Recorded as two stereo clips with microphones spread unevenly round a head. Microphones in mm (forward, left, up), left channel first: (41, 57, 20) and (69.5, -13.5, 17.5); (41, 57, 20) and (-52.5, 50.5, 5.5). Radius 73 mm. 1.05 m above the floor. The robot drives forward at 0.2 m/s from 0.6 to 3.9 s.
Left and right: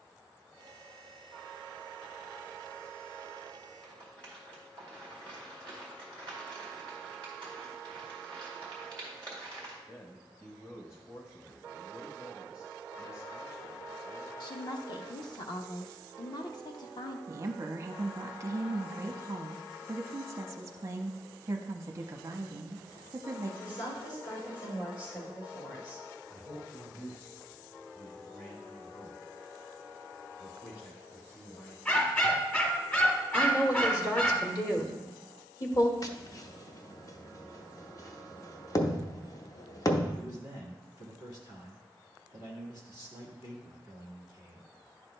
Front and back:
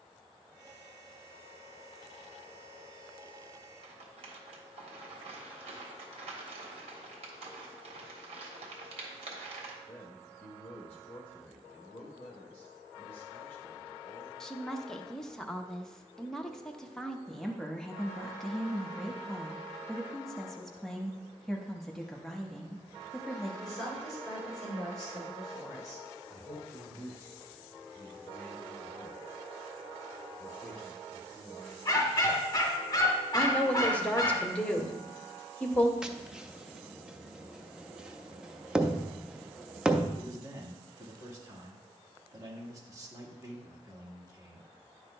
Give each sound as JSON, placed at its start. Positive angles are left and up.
{"t": 3.8, "sound": "a rattle", "azimuth_deg": -170, "distance_m": 1.4}
{"t": 9.9, "sound": "a man speaking", "azimuth_deg": 80, "distance_m": 3.5}
{"t": 14.4, "sound": "a woman speaking", "azimuth_deg": 90, "distance_m": 0.7}
{"t": 17.3, "sound": "a woman speaking", "azimuth_deg": -90, "distance_m": 0.6}
{"t": 23.6, "sound": "a woman speaking", "azimuth_deg": 90, "distance_m": 3.5}
{"t": 26.3, "sound": "a man speaking", "azimuth_deg": 80, "distance_m": 2.0}
{"t": 31.9, "sound": "a dog barking", "azimuth_deg": 55, "distance_m": 3.0}
{"t": 33.3, "sound": "a woman speaking", "azimuth_deg": 85, "distance_m": 1.6}
{"t": 36.0, "sound": "tapping", "azimuth_deg": 115, "distance_m": 0.6}
{"t": 40.2, "sound": "a man speaking", "azimuth_deg": 130, "distance_m": 1.9}